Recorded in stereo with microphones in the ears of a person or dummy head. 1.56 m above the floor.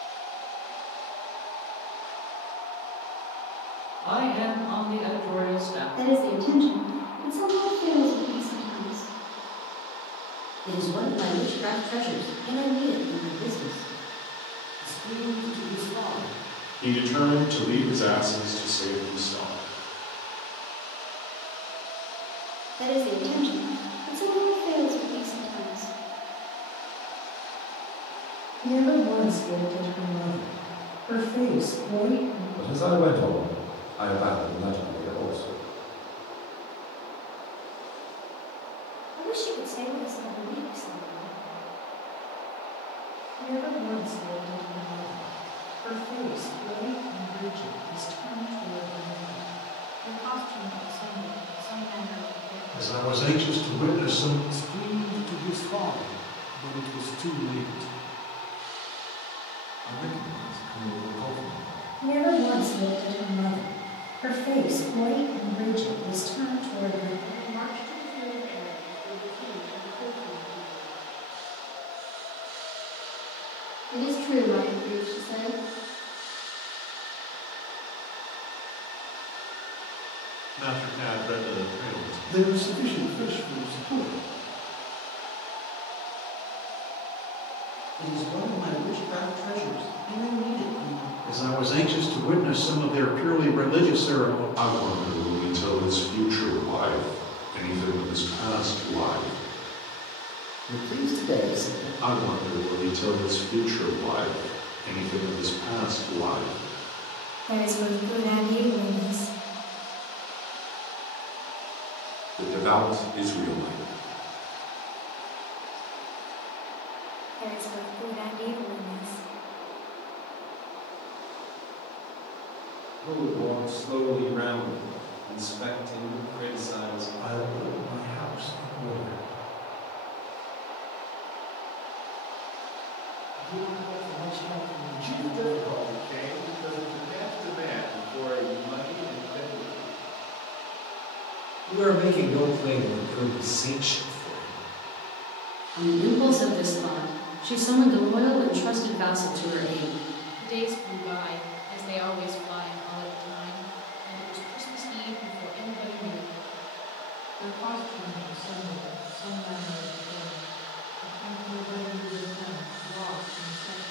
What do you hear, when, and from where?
4.0 s a man speaking: 80° right, 1.9 m
6.0 s a woman speaking: 65° right (ahead or behind), 1.8 m
10.7 s a woman speaking: 20° left (ahead or behind), 1.2 m
14.8 s a man speaking: 40° right (ahead or behind), 0.7 m
16.8 s a man speaking: 80° left, 1.2 m
22.8 s a woman speaking: 45° right (ahead or behind), 0.6 m
28.6 s a woman speaking: 35° left (ahead or behind), 1.5 m
32.6 s a man speaking: 35° left (ahead or behind), 1.5 m
39.2 s a woman speaking: 25° right (ahead or behind), 0.7 m
43.4 s a woman speaking: centre (ahead or behind), 1.1 m
50.0 s a woman speaking: 80° right, 0.9 m
52.7 s a man speaking: 45° left (ahead or behind), 1.7 m
54.5 s a man speaking: 40° left (ahead or behind), 0.7 m
59.9 s a man speaking: 65° left (ahead or behind), 1.2 m
62.0 s a woman speaking: 55° left (ahead or behind), 1.0 m
67.2 s a woman speaking: 70° right (ahead or behind), 1.8 m
73.9 s a woman speaking: 45° left (ahead or behind), 1.4 m
80.6 s a man speaking: 50° left (ahead or behind), 0.7 m
82.3 s a man speaking: 65° right (ahead or behind), 1.3 m
88.0 s a woman speaking: 35° left (ahead or behind), 1.6 m
91.2 s a man speaking: 30° left (ahead or behind), 0.9 m
94.6 s a man speaking: 20° right (ahead or behind), 1.3 m
100.7 s a man speaking: 25° left (ahead or behind), 0.6 m
102.0 s a man speaking: 55° right (ahead or behind), 1.7 m
107.5 s a woman speaking: 70° right (ahead or behind), 0.8 m
112.4 s a man speaking: 70° right (ahead or behind), 0.9 m
117.4 s a woman speaking: 15° left (ahead or behind), 0.5 m
123.0 s a man speaking: 40° right (ahead or behind), 1.5 m
127.2 s a man speaking: 30° right (ahead or behind), 1.4 m
133.4 s a man speaking: 25° right (ahead or behind), 1.1 m
134.9 s a man speaking: 45° right (ahead or behind), 0.8 m
141.7 s a man speaking: 85° left, 1.1 m
145.8 s a woman speaking: 45° right (ahead or behind), 0.7 m
150.4 s a woman speaking: 50° left (ahead or behind), 0.7 m
157.4 s a woman speaking: 45° left (ahead or behind), 1.4 m